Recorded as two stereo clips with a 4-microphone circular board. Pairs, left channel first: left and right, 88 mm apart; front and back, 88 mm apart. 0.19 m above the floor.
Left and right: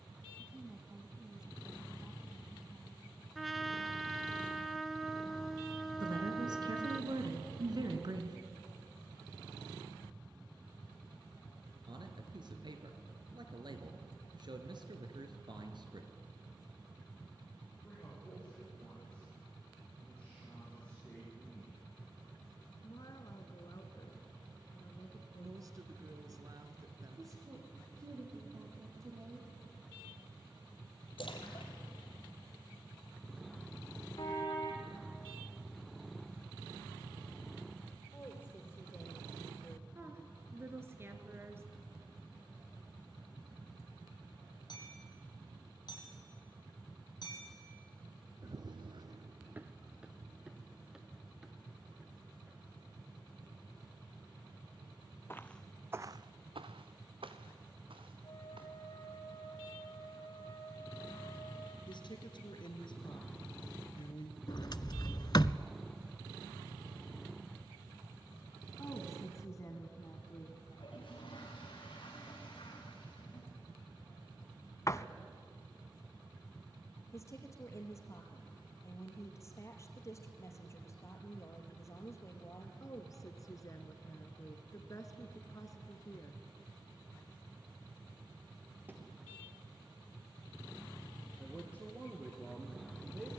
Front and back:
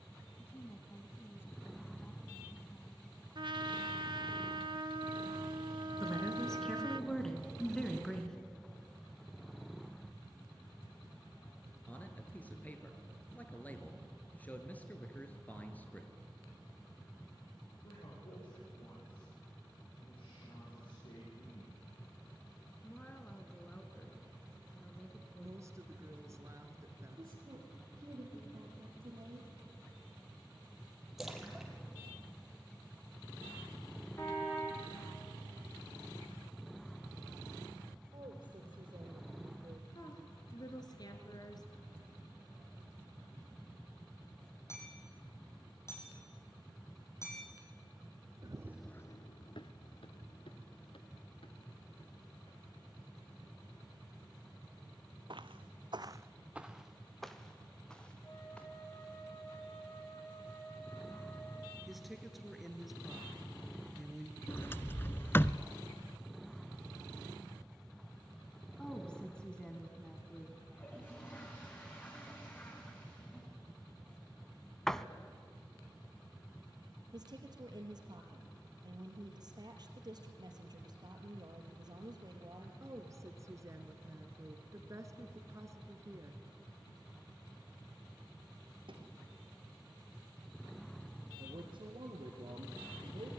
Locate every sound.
0.4 s a woman speaking: 20° right, 1.1 m
3.4 s a trumpet: straight behind, 1.0 m
6.0 s a woman speaking: 80° right, 2.5 m
11.9 s a man speaking: 70° right, 3 m
17.8 s a man speaking: 15° left, 10 m
22.8 s a woman speaking: 70° left, 1.7 m
25.4 s a woman speaking: 130° right, 2 m
27.2 s a woman speaking: 135° right, 6.5 m
31.2 s a splash: 95° left, 3.5 m
34.2 s a car horn: 60° left, 5.5 m
38.1 s a woman speaking: 155° left, 4.5 m
40.0 s a woman speaking: 30° right, 3 m
44.7 s hammering: 60° left, 7 m
48.4 s running footsteps: 140° right, 0.7 m; by 56.3 s straight ahead, 9.5 m
55.3 s footsteps: 155° left, 1.1 m; by 58.7 s 75° right, 4 m
58.2 s a flute: 60° left, 3 m
61.9 s a woman speaking: 90° left, 3 m
64.5 s a sliding door: 65° left, 0.5 m
68.8 s a woman speaking: 75° left, 1.6 m
70.7 s a toilet flushing: 70° left, 7 m
74.9 s a door slam: 85° left, 0.8 m
77.1 s a woman speaking: 145° left, 4 m
82.8 s a woman speaking: 135° left, 2.5 m
88.9 s a thud: 160° right, 4.5 m
91.4 s a man speaking: 170° right, 3.5 m